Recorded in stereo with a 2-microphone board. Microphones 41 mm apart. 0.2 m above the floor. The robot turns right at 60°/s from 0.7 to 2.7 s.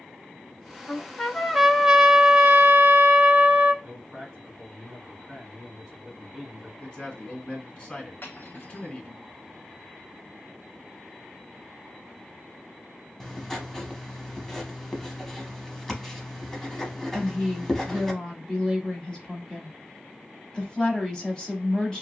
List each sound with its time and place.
0.9 s a trumpet: 135° left, 0.6 m; by 3.7 s 115° right, 0.6 m
3.8 s a man speaking: 5° right (ahead or behind), 1.5 m
6.8 s a man speaking: 35° left (ahead or behind), 1.6 m
8.2 s cutlery clinking: 60° left (ahead or behind), 1.1 m
13.2 s writing: 10° left (ahead or behind), 0.6 m
17.1 s a woman speaking: 20° left (ahead or behind), 1.0 m